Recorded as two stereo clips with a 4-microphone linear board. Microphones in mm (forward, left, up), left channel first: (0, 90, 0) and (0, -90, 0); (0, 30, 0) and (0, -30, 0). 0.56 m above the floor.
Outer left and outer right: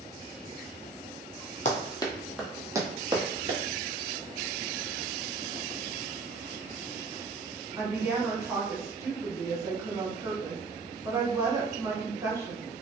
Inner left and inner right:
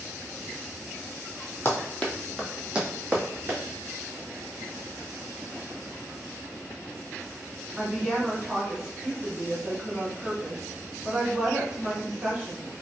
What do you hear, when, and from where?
1.6 s running footsteps: 40° left (ahead or behind), 0.7 m; by 3.6 s 35° right (ahead or behind), 1.4 m
7.8 s a woman speaking: 15° right (ahead or behind), 1.1 m